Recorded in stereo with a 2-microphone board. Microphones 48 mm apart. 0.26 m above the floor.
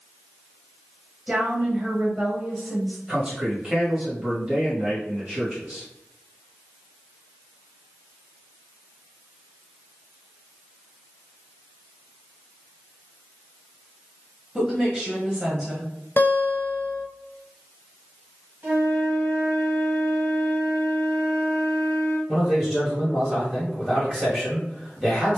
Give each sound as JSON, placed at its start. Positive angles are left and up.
{"t": 1.3, "sound": "a woman speaking", "side_deg": -20, "distance_m": 1.3}
{"t": 3.1, "sound": "a man speaking", "side_deg": -20, "distance_m": 1.7}
{"t": 14.6, "sound": "a woman speaking", "side_deg": -15, "distance_m": 1.1}
{"t": 16.2, "sound": "a guitar", "side_deg": 45, "distance_m": 0.6}
{"t": 18.6, "sound": "a flute", "side_deg": -55, "distance_m": 1.3}
{"t": 22.3, "sound": "a man speaking", "side_deg": -5, "distance_m": 1.5}